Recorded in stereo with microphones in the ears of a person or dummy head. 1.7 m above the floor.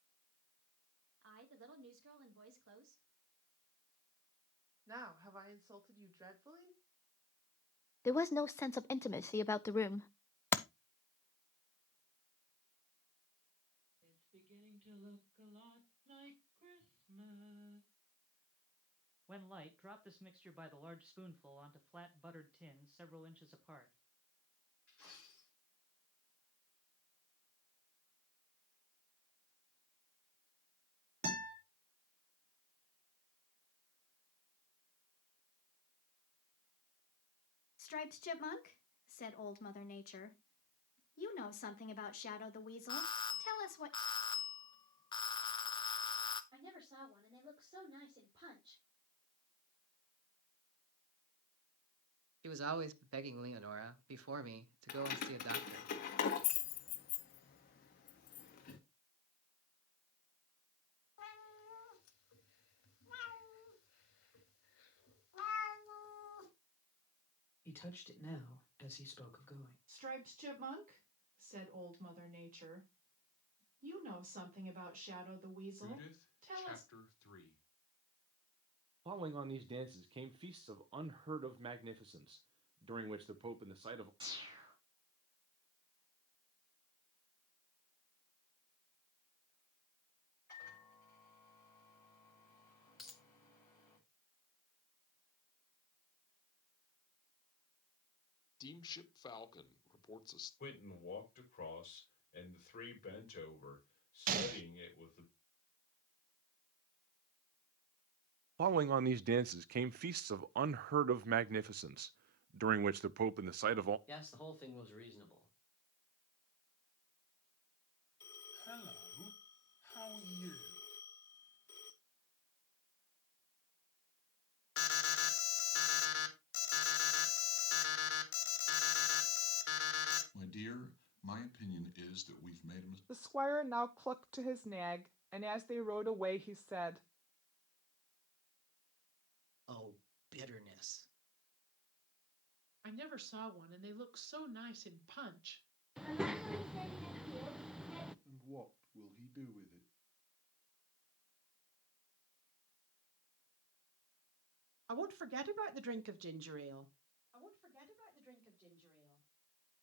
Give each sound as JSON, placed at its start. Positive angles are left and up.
{"t": 1.2, "sound": "a woman speaking", "side_deg": -70, "distance_m": 3.0}
{"t": 4.9, "sound": "a woman speaking", "side_deg": -20, "distance_m": 2.5}
{"t": 8.1, "sound": "a woman speaking", "side_deg": 15, "distance_m": 0.5}
{"t": 10.5, "sound": "tapping", "side_deg": 10, "distance_m": 0.6}
{"t": 14.0, "sound": "singing", "side_deg": -40, "distance_m": 3.0}
{"t": 19.3, "sound": "a man speaking", "side_deg": -10, "distance_m": 1.3}
{"t": 24.9, "sound": "a dropped coin", "side_deg": 5, "distance_m": 7.0}
{"t": 31.2, "sound": "a guitar", "side_deg": -40, "distance_m": 3.5}
{"t": 37.8, "sound": "a woman speaking", "side_deg": 45, "distance_m": 2.0}
{"t": 42.9, "sound": "a doorbell", "side_deg": 25, "distance_m": 0.6}
{"t": 46.5, "sound": "a woman speaking", "side_deg": -25, "distance_m": 5.0}
{"t": 52.4, "sound": "a man speaking", "side_deg": -85, "distance_m": 1.1}
{"t": 54.9, "sound": "keys jangling", "side_deg": 45, "distance_m": 1.9}
{"t": 61.2, "sound": "a cat meowing", "side_deg": 75, "distance_m": 3.5}
{"t": 67.7, "sound": "a man speaking", "side_deg": 10, "distance_m": 3.5}
{"t": 69.9, "sound": "a woman speaking", "side_deg": -45, "distance_m": 4.0}
{"t": 75.8, "sound": "a man speaking", "side_deg": 80, "distance_m": 3.5}
{"t": 79.0, "sound": "a man speaking", "side_deg": -25, "distance_m": 0.9}
{"t": 84.2, "sound": "a whoosh", "side_deg": -25, "distance_m": 4.5}
{"t": 90.5, "sound": "a microwave", "side_deg": 15, "distance_m": 7.5}
{"t": 93.0, "sound": "a dropped coin", "side_deg": -5, "distance_m": 1.2}
{"t": 98.6, "sound": "a man speaking", "side_deg": 20, "distance_m": 1.3}
{"t": 100.6, "sound": "a man speaking", "side_deg": 45, "distance_m": 5.5}
{"t": 104.3, "sound": "a gunshot", "side_deg": -50, "distance_m": 0.9}
{"t": 108.6, "sound": "a man speaking", "side_deg": -55, "distance_m": 0.5}
{"t": 114.1, "sound": "a man speaking", "side_deg": 10, "distance_m": 3.0}
{"t": 118.2, "sound": "a man speaking", "side_deg": 10, "distance_m": 1.3}
{"t": 124.8, "sound": "an alarm", "side_deg": 75, "distance_m": 2.5}
{"t": 130.3, "sound": "a man speaking", "side_deg": 60, "distance_m": 2.0}
{"t": 133.1, "sound": "a woman speaking", "side_deg": -15, "distance_m": 0.6}
{"t": 139.7, "sound": "a man speaking", "side_deg": -75, "distance_m": 1.2}
{"t": 142.8, "sound": "a woman speaking", "side_deg": -60, "distance_m": 2.0}
{"t": 146.0, "sound": "a child speaking", "side_deg": -5, "distance_m": 0.7}
{"t": 148.2, "sound": "a man speaking", "side_deg": -15, "distance_m": 1.3}
{"t": 154.9, "sound": "a woman speaking", "side_deg": -75, "distance_m": 1.3}
{"t": 157.3, "sound": "a woman speaking", "side_deg": -10, "distance_m": 5.5}